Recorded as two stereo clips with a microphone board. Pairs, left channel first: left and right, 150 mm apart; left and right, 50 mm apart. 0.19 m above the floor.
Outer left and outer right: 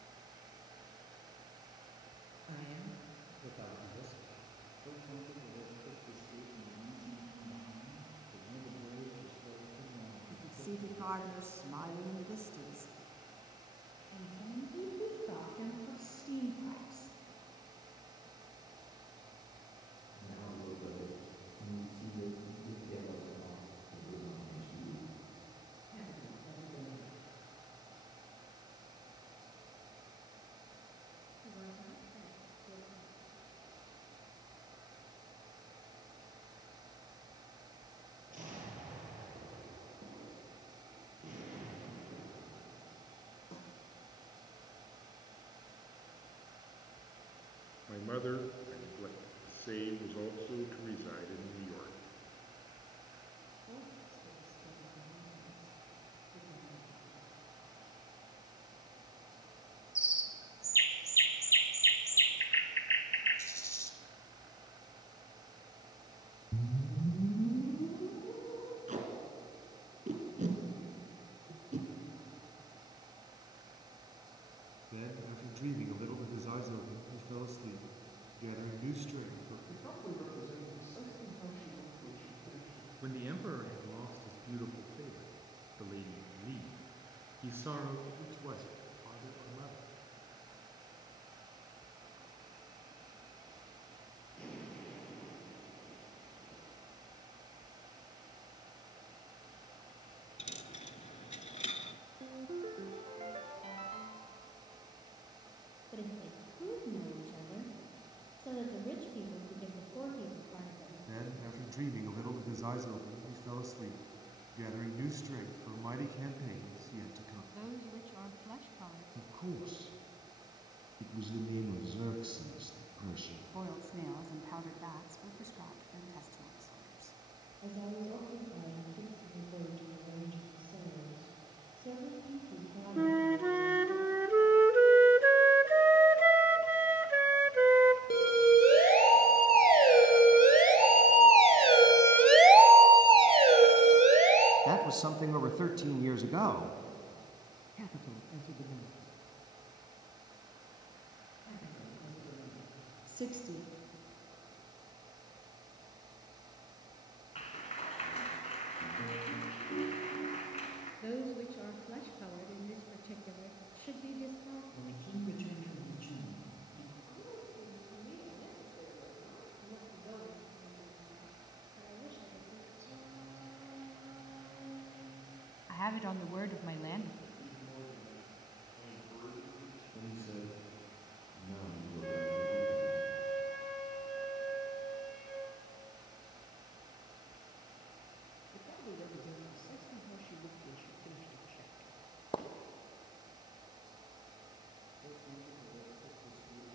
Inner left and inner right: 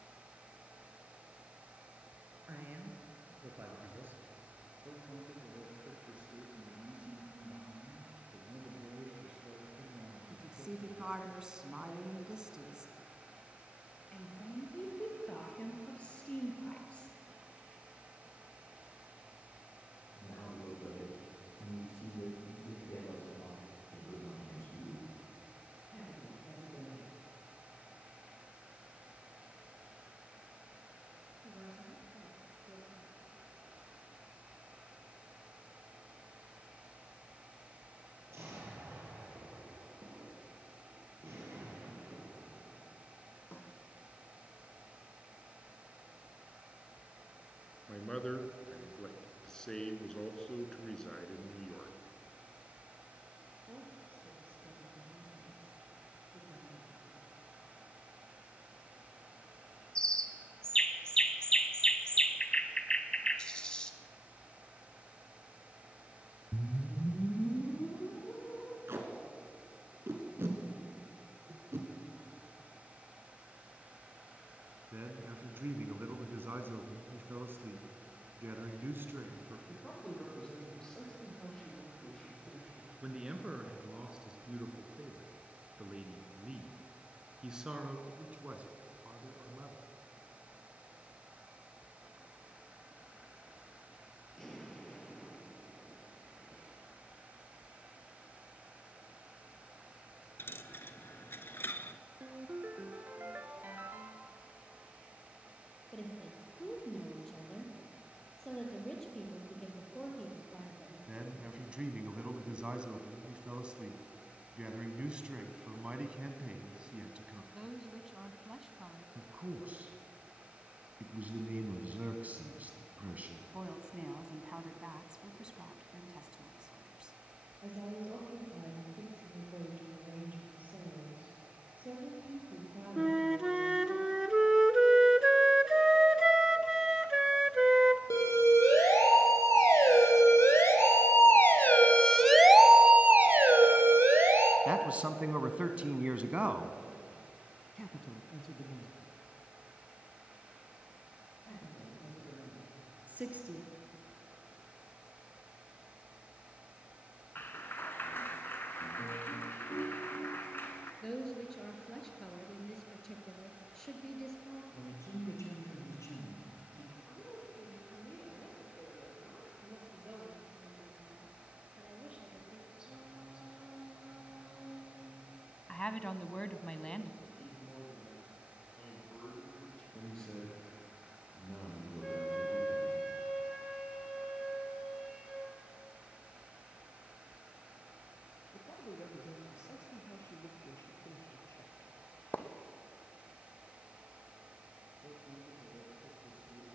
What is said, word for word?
I am prepared. For example, electric is saving easy time to navigate historical You could see the landmarks. gardener smiling in the distance. And then we'd be talking about steam pipes. Now we look at it and we see the details of the design is used. Heavy, evidently. He was not dead, was he? My mother, I neglected to say, was also to reside in New York. Oh, Then, after dreaming a little with his eyes open, he fell asleep, gathering new strength for It probably represented precisely how she looked when she finished it. When the emperor had lost his beautiful favorite, the Lady of the Leaf, he sorrowed. Which was it, father or mother? But if they could know each other, so that the rich people could give the poor people part of their Then, after dreaming a little with his eyes open, he fell asleep, gathering new strength for mighty campaigns yet to come. Those which are flesh-colored. Of course. It was the name of Xerxes of Persia. Boiled snails and powdered bats were prescribed for intestinal disorders. As I was occupied in fixing the boat and arranging the sails, several people crowded That was something over thirteen years ago. Capital, answered the manager. Sixty. Those which are flesh-colored in this particular should be disqualified. Between the two fifty-two. Honestly, to me, I never say they're not. Unless you go with the fifty-nine. But I wish I could think of something. I have it on the word of my landlord. He's more than a plain bird of rich. Then he said, now you go down to fifty-nine. It probably represented precisely how she looked when she finished it. For example, the electric is saving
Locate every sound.
2.5 s a man speaking: 40° right (ahead or behind), 3.5 m
4.8 s a man speaking: 25° right (ahead or behind), 4 m
10.3 s a woman speaking: 15° right (ahead or behind), 1.9 m
14.1 s a woman speaking: 25° left (ahead or behind), 4 m
20.1 s a man speaking: 70° left (ahead or behind), 9.5 m
25.9 s a man speaking: 30° left (ahead or behind), 6.5 m
31.4 s a woman speaking: 5° right (ahead or behind), 3.5 m
38.3 s an explosion: 60° right (ahead or behind), 5.5 m
43.5 s a snare drum: 45° left (ahead or behind), 2 m
47.9 s a man speaking: 15° left (ahead or behind), 2 m
53.7 s a woman speaking: 45° right (ahead or behind), 5.5 m
60.0 s a bird: 20° left (ahead or behind), 1.2 m
66.5 s a whoosh: 35° left (ahead or behind), 1.8 m
68.9 s tape being pulled: 55° right (ahead or behind), 3 m
74.9 s a man speaking: 50° right (ahead or behind), 2 m
79.7 s a man speaking: 15° left (ahead or behind), 7 m
83.0 s a man speaking: 15° right (ahead or behind), 2 m
88.1 s a man speaking: 30° right (ahead or behind), 2.5 m
94.4 s an explosion: 10° left (ahead or behind), 3.5 m
100.4 s a dropped coin: 50° left (ahead or behind), 0.7 m
102.2 s a ringtone: 45° right (ahead or behind), 1.2 m
105.9 s a woman speaking: 10° left (ahead or behind), 4.5 m
111.1 s a man speaking: 20° right (ahead or behind), 1.7 m
117.5 s a woman speaking: 10° right (ahead or behind), 1.1 m
119.2 s a man speaking: 35° right (ahead or behind), 1.6 m
123.5 s a woman speaking: 20° right (ahead or behind), 1.6 m
127.6 s a woman speaking: 35° right (ahead or behind), 5 m
133.0 s a flute: 15° right (ahead or behind), 0.6 m
138.1 s a siren: 75° left (ahead or behind), 5 m; by 144.6 s 55° right (ahead or behind), 3 m
144.7 s a man speaking: 30° right (ahead or behind), 1.3 m
147.8 s a man speaking: 10° left (ahead or behind), 1.3 m
151.4 s a man speaking: 50° left (ahead or behind), 10 m
153.1 s a woman speaking: 30° right (ahead or behind), 2.5 m
157.3 s a clap: 45° left (ahead or behind), 1.9 m
161.0 s a woman speaking: 10° left (ahead or behind), 2.5 m
164.7 s a man speaking: 70° left (ahead or behind), 6 m
166.9 s a woman speaking: 40° left (ahead or behind), 6.5 m
169.6 s a woman speaking: 30° right (ahead or behind), 4.5 m
172.8 s singing: 15° right (ahead or behind), 3.5 m
175.7 s a woman speaking: 20° left (ahead or behind), 1.1 m
177.2 s a man speaking: 25° left (ahead or behind), 6.5 m
179.9 s a man speaking: 15° left (ahead or behind), 6.5 m
182.0 s a flute: centre (ahead or behind), 3.5 m
188.5 s a man speaking: 65° left (ahead or behind), 3.5 m
192.3 s a splash: 35° left (ahead or behind), 1.6 m
195.0 s a man speaking: 35° right (ahead or behind), 4 m